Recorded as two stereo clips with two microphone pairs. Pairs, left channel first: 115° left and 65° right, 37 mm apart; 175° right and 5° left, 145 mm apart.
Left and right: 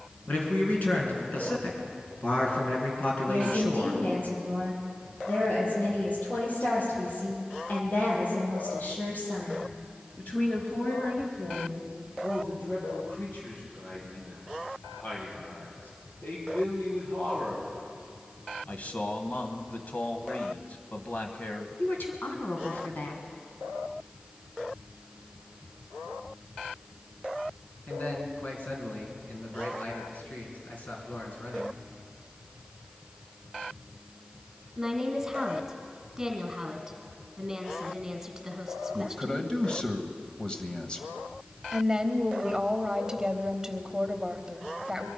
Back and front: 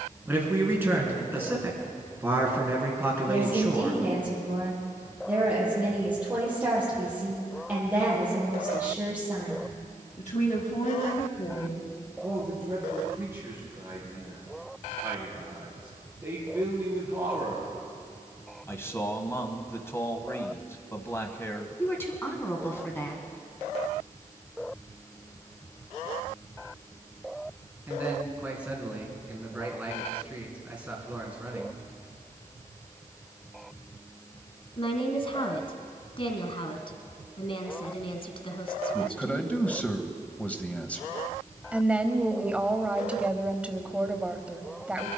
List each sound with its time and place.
0.3 s a man speaking: 75° left, 3.5 m
3.3 s a woman speaking: 80° left, 7 m
10.2 s a woman speaking: 155° left, 5 m
12.2 s a man speaking: 75° left, 6 m
18.7 s a man speaking: 120° left, 1.3 m
21.8 s a woman speaking: 110° left, 2.5 m
27.9 s a man speaking: 80° left, 3 m
34.8 s a woman speaking: 135° right, 2.5 m
38.9 s a man speaking: 115° left, 1.2 m
41.7 s a woman speaking: 55° right, 1.0 m